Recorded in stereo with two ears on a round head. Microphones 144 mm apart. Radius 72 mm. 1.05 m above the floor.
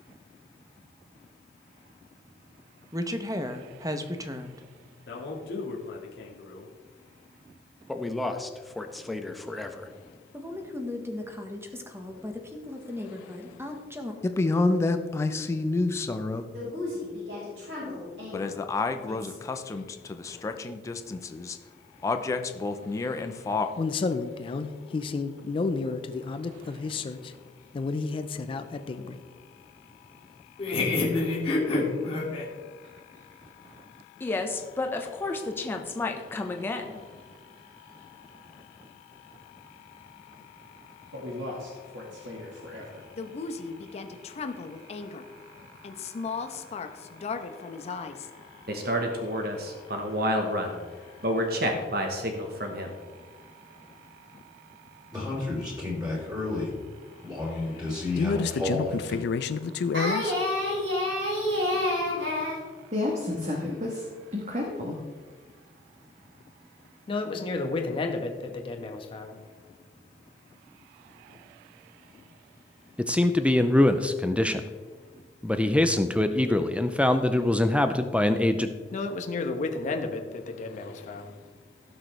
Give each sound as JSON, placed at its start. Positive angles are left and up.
{"t": 2.9, "sound": "a woman speaking", "side_deg": -20, "distance_m": 0.8}
{"t": 5.1, "sound": "a man speaking", "side_deg": 75, "distance_m": 1.9}
{"t": 7.9, "sound": "a man speaking", "side_deg": 0, "distance_m": 0.9}
{"t": 10.3, "sound": "a woman speaking", "side_deg": -15, "distance_m": 1.4}
{"t": 14.2, "sound": "a man speaking", "side_deg": 15, "distance_m": 0.7}
{"t": 16.5, "sound": "a woman speaking", "side_deg": -80, "distance_m": 5.0}
{"t": 18.3, "sound": "a man speaking", "side_deg": 20, "distance_m": 0.7}
{"t": 23.8, "sound": "a man speaking", "side_deg": 30, "distance_m": 0.7}
{"t": 30.6, "sound": "laughter", "side_deg": 35, "distance_m": 2.5}
{"t": 34.2, "sound": "a woman speaking", "side_deg": 10, "distance_m": 1.1}
{"t": 41.1, "sound": "a man speaking", "side_deg": -80, "distance_m": 1.9}
{"t": 43.2, "sound": "a woman speaking", "side_deg": 40, "distance_m": 0.9}
{"t": 48.7, "sound": "a man speaking", "side_deg": -60, "distance_m": 1.2}
{"t": 55.1, "sound": "a man speaking", "side_deg": -25, "distance_m": 3.5}
{"t": 58.2, "sound": "a man speaking", "side_deg": 70, "distance_m": 0.5}
{"t": 59.9, "sound": "singing", "side_deg": -75, "distance_m": 3.5}
{"t": 62.9, "sound": "a woman speaking", "side_deg": -40, "distance_m": 1.3}
{"t": 67.1, "sound": "a man speaking", "side_deg": 30, "distance_m": 1.3}
{"t": 73.0, "sound": "a man speaking", "side_deg": -5, "distance_m": 0.5}
{"t": 78.9, "sound": "a man speaking", "side_deg": 45, "distance_m": 1.3}